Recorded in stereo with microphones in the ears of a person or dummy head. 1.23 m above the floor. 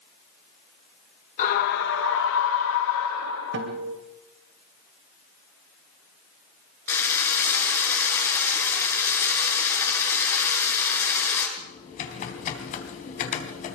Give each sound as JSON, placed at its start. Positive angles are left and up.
{"t": 1.4, "sound": "a scream", "side_deg": 40, "distance_m": 1.2}
{"t": 3.5, "sound": "a guitar", "side_deg": -60, "distance_m": 3.0}
{"t": 6.9, "sound": "a drill", "side_deg": 10, "distance_m": 6.5}
{"t": 11.6, "sound": "typing on a keyboard", "side_deg": 40, "distance_m": 3.5}